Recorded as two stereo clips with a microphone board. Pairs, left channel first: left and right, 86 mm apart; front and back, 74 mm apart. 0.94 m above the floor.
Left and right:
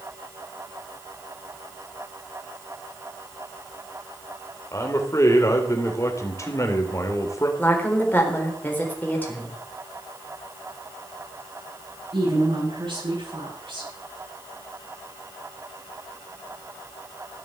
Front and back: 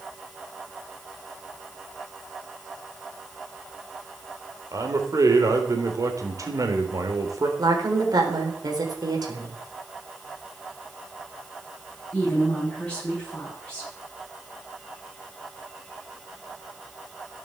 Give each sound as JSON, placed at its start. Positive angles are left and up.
{"t": 4.7, "sound": "a man speaking", "azimuth_deg": 140, "distance_m": 3.0}
{"t": 7.6, "sound": "a woman speaking", "azimuth_deg": 155, "distance_m": 4.0}
{"t": 12.1, "sound": "a woman speaking", "azimuth_deg": -75, "distance_m": 8.0}